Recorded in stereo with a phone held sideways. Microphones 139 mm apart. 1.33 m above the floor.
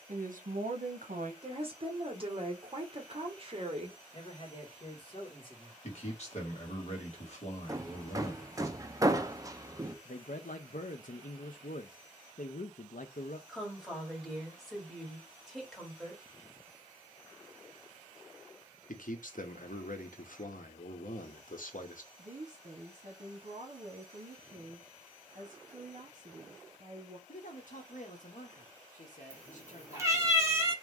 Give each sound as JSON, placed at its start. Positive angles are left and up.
{"t": 0.1, "sound": "a woman speaking", "side_deg": -80, "distance_m": 1.0}
{"t": 1.4, "sound": "a woman speaking", "side_deg": -40, "distance_m": 1.3}
{"t": 4.1, "sound": "a man speaking", "side_deg": 40, "distance_m": 1.7}
{"t": 5.8, "sound": "a man speaking", "side_deg": 55, "distance_m": 1.9}
{"t": 7.7, "sound": "hammering", "side_deg": -25, "distance_m": 0.5}
{"t": 10.1, "sound": "a man speaking", "side_deg": 75, "distance_m": 0.5}
{"t": 13.5, "sound": "a woman speaking", "side_deg": 0, "distance_m": 2.5}
{"t": 18.9, "sound": "a man speaking", "side_deg": 75, "distance_m": 0.9}
{"t": 22.2, "sound": "a woman speaking", "side_deg": -65, "distance_m": 0.9}
{"t": 27.3, "sound": "a man speaking", "side_deg": 65, "distance_m": 1.2}
{"t": 29.3, "sound": "a cat meowing", "side_deg": -20, "distance_m": 1.3}